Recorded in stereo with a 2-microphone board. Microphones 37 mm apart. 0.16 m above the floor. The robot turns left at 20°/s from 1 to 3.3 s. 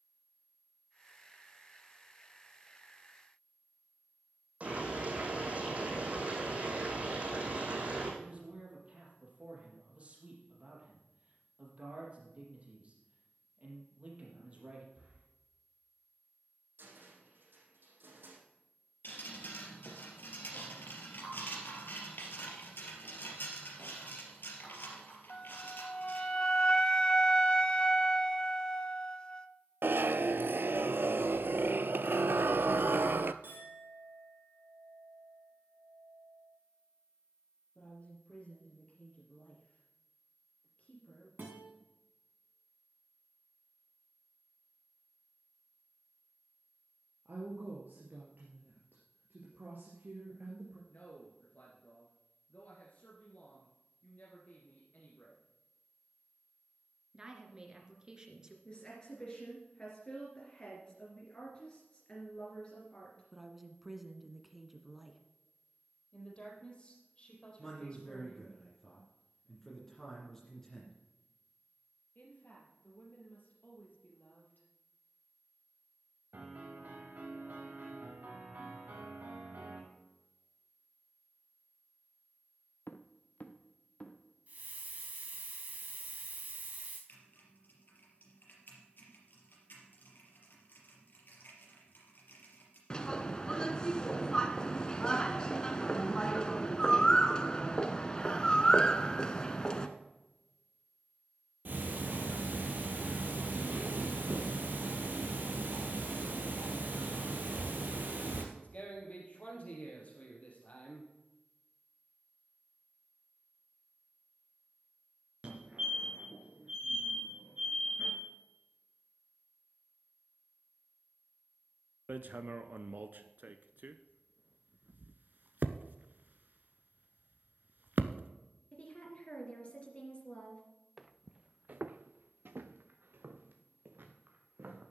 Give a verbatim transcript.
He was aware of a path before him, of a suite about him, of guards and dignities, and Lincoln on his right. But I was imprisoned in the cage of life. The keeper... "I will go," said Doctor Manette, "to the prosecutor and the pro—" "No," replied the dog. "Though I have served you long, you never gave me any bread." "And I have made application to—" "This exhibition has filled the heads of the artists and lovers of art." But I was imprisoned in the cage of life. In the darkness, she felt her Money was very good, I thought, and for the time was content. In fact, the women must always be loved. Going to be twenty years for you this time. Sledgehammer on mulch, take two. If he hadn't heard there was such a thing as love,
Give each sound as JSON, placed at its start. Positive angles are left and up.
{"t": 4.6, "sound": "boiling", "side_deg": -40, "distance_m": 6.0}
{"t": 8.2, "sound": "a man speaking", "side_deg": -35, "distance_m": 5.0}
{"t": 14.9, "sound": "breathing", "side_deg": -35, "distance_m": 5.5}
{"t": 16.8, "sound": "a cupboard door", "side_deg": -80, "distance_m": 4.5}
{"t": 19.0, "sound": "dripping", "side_deg": 65, "distance_m": 3.0}
{"t": 25.3, "sound": "a flute", "side_deg": 25, "distance_m": 0.7}
{"t": 29.8, "sound": "a zipper", "side_deg": -80, "distance_m": 0.5}
{"t": 33.4, "sound": "a clink", "side_deg": -75, "distance_m": 4.5}
{"t": 37.8, "sound": "a woman speaking", "side_deg": 35, "distance_m": 3.5}
{"t": 41.4, "sound": "a guitar", "side_deg": -70, "distance_m": 5.0}
{"t": 47.2, "sound": "a woman speaking", "side_deg": -60, "distance_m": 2.5}
{"t": 50.9, "sound": "a man speaking", "side_deg": 55, "distance_m": 2.0}
{"t": 57.1, "sound": "a woman speaking", "side_deg": -25, "distance_m": 2.5}
{"t": 58.6, "sound": "a woman speaking", "side_deg": 25, "distance_m": 3.0}
{"t": 63.3, "sound": "a woman speaking", "side_deg": -5, "distance_m": 1.3}
{"t": 66.1, "sound": "a woman speaking", "side_deg": 30, "distance_m": 4.5}
{"t": 67.6, "sound": "a man speaking", "side_deg": 10, "distance_m": 2.5}
{"t": 72.2, "sound": "a woman speaking", "side_deg": 60, "distance_m": 4.0}
{"t": 76.3, "sound": "a piano", "side_deg": -70, "distance_m": 6.0}
{"t": 82.9, "sound": "footsteps", "side_deg": 75, "distance_m": 1.2}
{"t": 84.5, "sound": "a hiss", "side_deg": -50, "distance_m": 3.5}
{"t": 87.1, "sound": "typing on a keyboard", "side_deg": 65, "distance_m": 4.5}
{"t": 92.9, "sound": "a bird", "side_deg": 20, "distance_m": 0.9}
{"t": 101.7, "sound": "ticking", "side_deg": -55, "distance_m": 2.0}
{"t": 108.5, "sound": "a man speaking", "side_deg": 40, "distance_m": 3.5}
{"t": 115.4, "sound": "a fire alarm", "side_deg": -30, "distance_m": 3.5}
{"t": 122.1, "sound": "hammering", "side_deg": -60, "distance_m": 0.7}
{"t": 128.7, "sound": "a woman speaking", "side_deg": 35, "distance_m": 3.0}
{"t": 131.0, "sound": "footsteps", "side_deg": -10, "distance_m": 0.8}